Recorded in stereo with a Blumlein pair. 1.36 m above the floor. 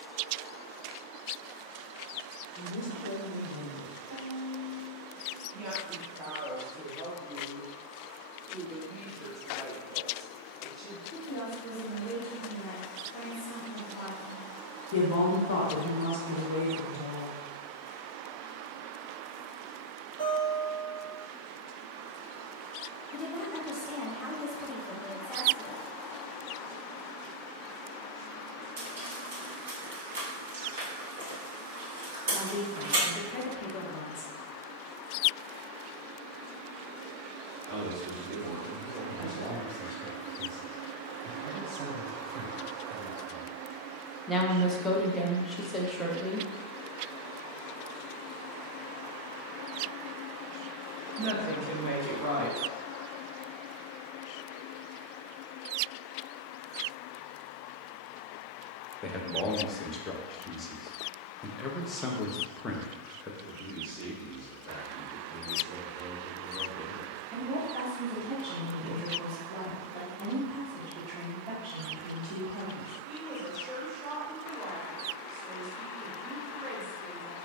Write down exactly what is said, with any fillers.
Give all the thought that you must get away from home. I do not understand how this could be for the disaster. Now leave them and the type of people wants. Oh, this is a good one. Now I must go again, she said shortly. Nothing can make it right. They had long since dropped pieces, and every semblance of print had to be the safeties of that and what Aspen's attention was the course of life, like any passage betraying affection between two parties.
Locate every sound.
2.6 s a woman speaking: 50° left, 0.8 m
4.1 s a violin: 25° right, 1.7 m
5.5 s a woman speaking: 15° right, 1.2 m
11.1 s a woman speaking: 35° left, 1.1 m
14.9 s a woman speaking: 50° left, 0.7 m
20.2 s a guitar: 35° right, 1.2 m
23.1 s a woman speaking: 20° left, 0.8 m
28.8 s frying: 65° right, 1.4 m
32.3 s a woman speaking: 35° left, 0.7 m
37.7 s a man speaking: 50° right, 1.6 m
39.1 s a man speaking: 50° right, 1.9 m
44.3 s a woman speaking: 10° left, 0.6 m
51.2 s a woman speaking: 40° right, 1.3 m
59.0 s a man speaking: 20° left, 0.5 m
63.4 s a man speaking: 25° right, 1.4 m
67.3 s a woman speaking: 45° right, 1.4 m
73.0 s a woman speaking: 15° right, 1.8 m